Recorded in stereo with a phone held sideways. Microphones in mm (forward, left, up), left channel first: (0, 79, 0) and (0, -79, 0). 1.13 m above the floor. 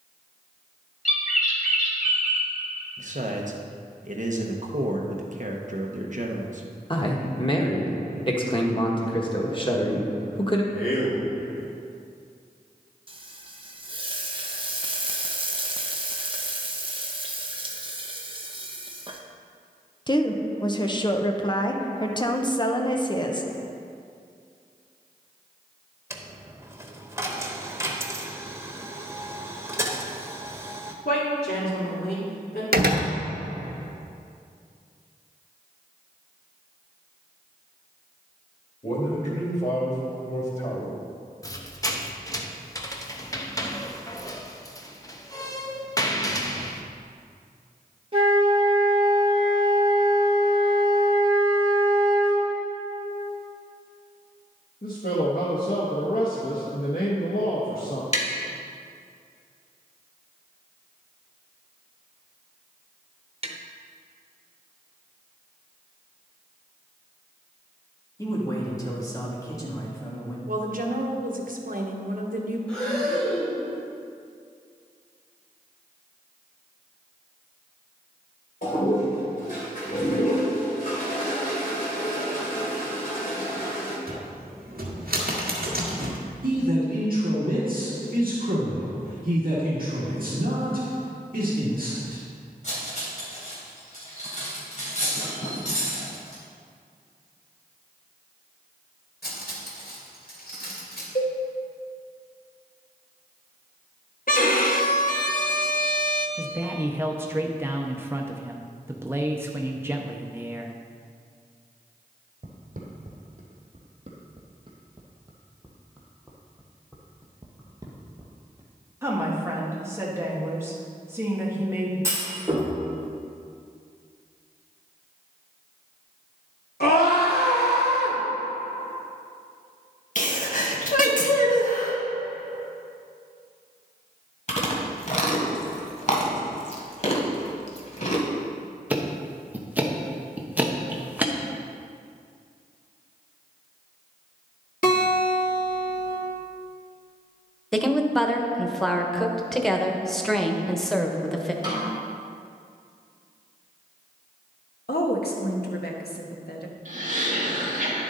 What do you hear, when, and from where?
1.1 s a bird: 55° left (ahead or behind), 1.6 m
3.0 s a man speaking: 55° right (ahead or behind), 1.1 m
6.9 s a man speaking: 30° left (ahead or behind), 1.3 m
10.7 s a man speaking: 80° left, 2 m
13.1 s frying: 35° right (ahead or behind), 0.8 m
20.1 s a woman speaking: 30° left (ahead or behind), 0.8 m
26.1 s a dropped coin: 15° right (ahead or behind), 0.8 m
31.1 s a woman speaking: 80° left, 3.5 m
32.7 s a door slam: 80° right, 1.0 m
38.8 s a man speaking: 45° left (ahead or behind), 2.5 m
41.4 s a squeak: 20° left (ahead or behind), 0.7 m
48.1 s a flute: 35° right (ahead or behind), 2.5 m
54.8 s a man speaking: 60° left (ahead or behind), 1.3 m
58.1 s tapping: 45° left (ahead or behind), 1.5 m
63.4 s tapping: 40° right (ahead or behind), 0.9 m
68.2 s a man speaking: 20° left (ahead or behind), 2 m
70.5 s a woman speaking: 65° right (ahead or behind), 1.2 m
72.7 s breathing: 5° left (ahead or behind), 3.5 m
78.6 s a toilet flushing: 60° left (ahead or behind), 2.5 m
84.1 s a cupboard door: 70° right (ahead or behind), 1.7 m
86.4 s a man speaking: 65° right (ahead or behind), 2.0 m
92.6 s cutlery clinking: 50° left (ahead or behind), 4 m
99.2 s cutlery clinking: 80° left, 2.5 m
101.2 s a cowbell: 60° left (ahead or behind), 1.5 m
104.3 s a violin: 65° left (ahead or behind), 0.8 m
106.4 s a man speaking: 15° right (ahead or behind), 0.7 m
112.4 s footsteps: 60° right (ahead or behind), 2.5 m; by 118.3 s 20° left (ahead or behind), 2.5 m
117.4 s footsteps: 30° right (ahead or behind), 1.4 m; by 118.7 s 15° right (ahead or behind), 1.8 m
119.0 s a woman speaking: 15° right (ahead or behind), 1.7 m
122.0 s a clunk: 15° right (ahead or behind), 3.5 m
126.8 s a scream: 85° left, 2 m
130.2 s a sneeze: 55° left (ahead or behind), 1.6 m
134.5 s chewing: 50° left (ahead or behind), 1.5 m
138.9 s ticking: 10° right (ahead or behind), 0.9 m
144.8 s a guitar: 65° left (ahead or behind), 2.5 m
147.7 s a woman speaking: centre (ahead or behind), 1.0 m
151.6 s a snare drum: 25° right (ahead or behind), 4 m
154.9 s a woman speaking: 85° left, 1.2 m
156.8 s laughter: 55° right (ahead or behind), 2 m